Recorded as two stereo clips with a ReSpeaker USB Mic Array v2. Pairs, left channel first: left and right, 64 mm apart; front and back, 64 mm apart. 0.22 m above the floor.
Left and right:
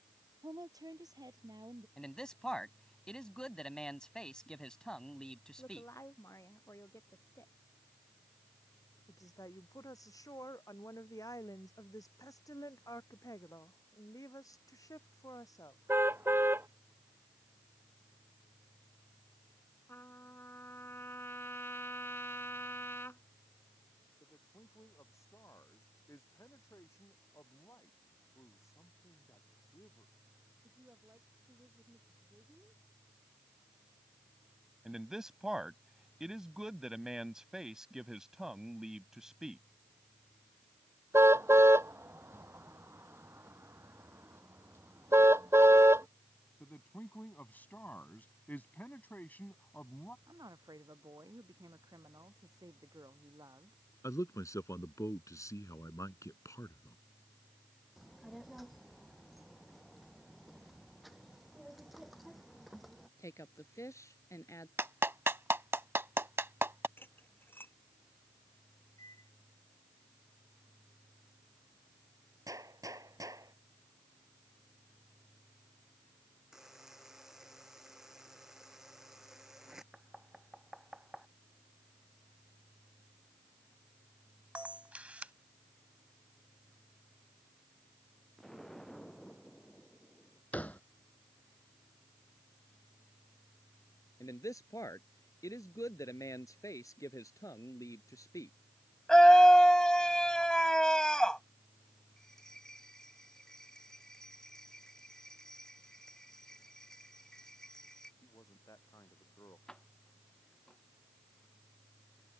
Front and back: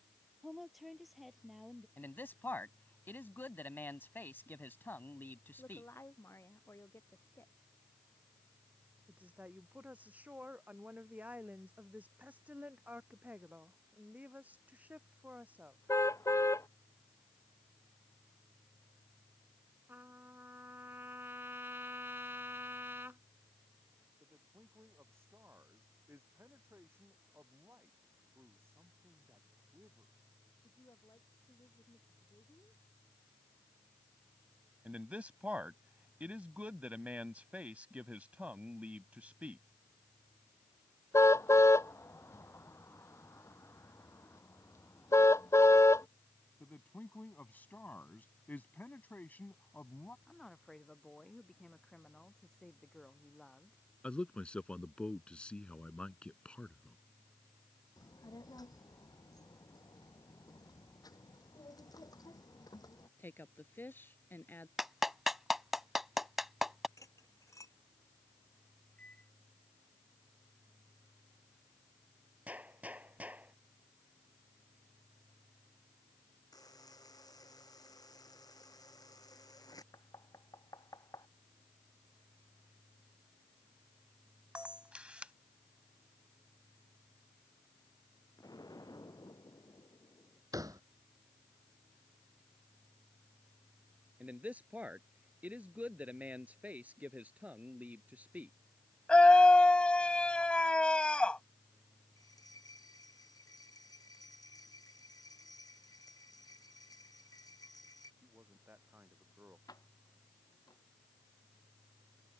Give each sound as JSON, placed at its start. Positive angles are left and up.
{"t": 0.4, "sound": "a woman speaking", "azimuth_deg": -90}
{"t": 2.0, "sound": "a man speaking", "azimuth_deg": 20}
{"t": 5.6, "sound": "a woman speaking", "azimuth_deg": 50}
{"t": 9.1, "sound": "a woman speaking", "azimuth_deg": 115}
{"t": 15.9, "sound": "a car horn", "azimuth_deg": -35}
{"t": 19.9, "sound": "a trumpet", "azimuth_deg": 135}
{"t": 24.2, "sound": "a man speaking", "azimuth_deg": 130}
{"t": 30.6, "sound": "a woman speaking", "azimuth_deg": -35}
{"t": 34.9, "sound": "a man speaking", "azimuth_deg": -155}
{"t": 41.1, "sound": "a car horn", "azimuth_deg": -40}
{"t": 46.6, "sound": "a man speaking", "azimuth_deg": 45}
{"t": 50.3, "sound": "a woman speaking", "azimuth_deg": -80}
{"t": 54.0, "sound": "a man speaking", "azimuth_deg": 70}
{"t": 58.0, "sound": "a child speaking", "azimuth_deg": 0}
{"t": 63.2, "sound": "a woman speaking", "azimuth_deg": 55}
{"t": 64.8, "sound": "a clap", "azimuth_deg": -95}
{"t": 67.0, "sound": "cutlery clinking", "azimuth_deg": 35}
{"t": 69.0, "sound": "a microwave", "azimuth_deg": 75}
{"t": 72.5, "sound": "a gunshot", "azimuth_deg": -115}
{"t": 76.5, "sound": "a buzzer", "azimuth_deg": -5}
{"t": 79.9, "sound": "knocking", "azimuth_deg": -10}
{"t": 84.5, "sound": "a camera shutter", "azimuth_deg": -130}
{"t": 88.4, "sound": "an explosion", "azimuth_deg": 5}
{"t": 90.5, "sound": "a thud", "azimuth_deg": 155}
{"t": 94.2, "sound": "a man speaking", "azimuth_deg": 115}
{"t": 99.1, "sound": "a scream", "azimuth_deg": 35}
{"t": 102.2, "sound": "a bell", "azimuth_deg": 10}
{"t": 108.2, "sound": "a man speaking", "azimuth_deg": 120}
{"t": 109.7, "sound": "keys jangling", "azimuth_deg": 10}